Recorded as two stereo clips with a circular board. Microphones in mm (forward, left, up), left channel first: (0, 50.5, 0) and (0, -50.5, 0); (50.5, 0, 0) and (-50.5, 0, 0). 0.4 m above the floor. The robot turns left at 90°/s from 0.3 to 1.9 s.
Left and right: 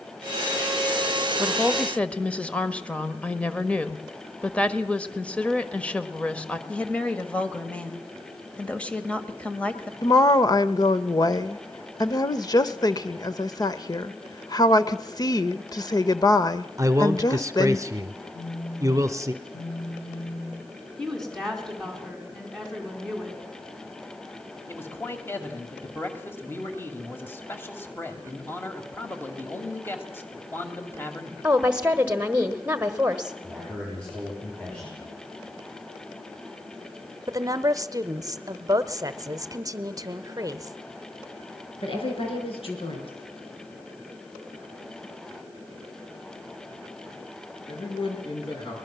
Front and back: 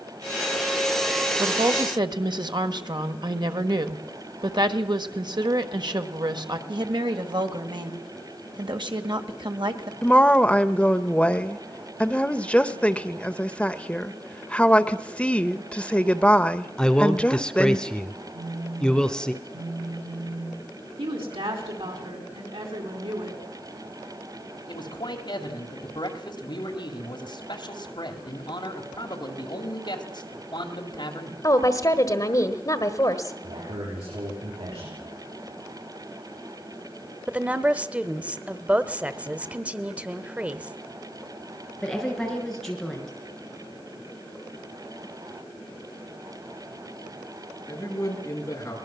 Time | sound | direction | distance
1.4 | a woman speaking | 150° right | 1.3 m
6.7 | a woman speaking | 165° left | 1.8 m
10.0 | a woman speaking | 75° left | 1.1 m
16.8 | a man speaking | 75° right | 1.3 m
18.3 | a phone buzzing | 175° left | 2.0 m
21.0 | a woman speaking | 175° left | 4.5 m
24.7 | a man speaking | 25° left | 2.5 m
31.4 | a woman speaking | 20° right | 1.3 m
33.4 | a man speaking | 170° left | 7 m
37.3 | a woman speaking | 110° right | 1.0 m
41.8 | a woman speaking | 90° left | 5 m
47.7 | a man speaking | 60° left | 6.5 m